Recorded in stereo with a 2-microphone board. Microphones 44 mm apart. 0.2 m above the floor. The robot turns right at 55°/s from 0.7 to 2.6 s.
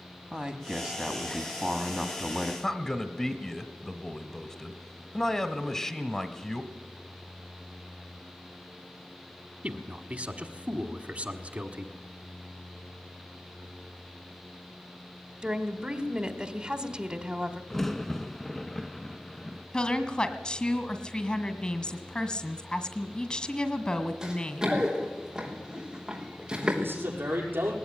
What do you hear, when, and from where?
0.3 s a man speaking: 20° right (ahead or behind), 1.4 m; by 2.5 s 5° right (ahead or behind), 1.4 m
2.6 s a man speaking: 10° left (ahead or behind), 1.2 m
9.6 s a man speaking: 35° right (ahead or behind), 1.4 m
15.4 s a woman speaking: 20° right (ahead or behind), 1.3 m
17.7 s a crack: 10° left (ahead or behind), 1.3 m
19.7 s a woman speaking: 25° left (ahead or behind), 1.7 m
24.2 s running footsteps: 15° right (ahead or behind), 7.5 m; by 26.8 s 20° right (ahead or behind), 5.5 m
26.8 s a man speaking: 60° right (ahead or behind), 6.5 m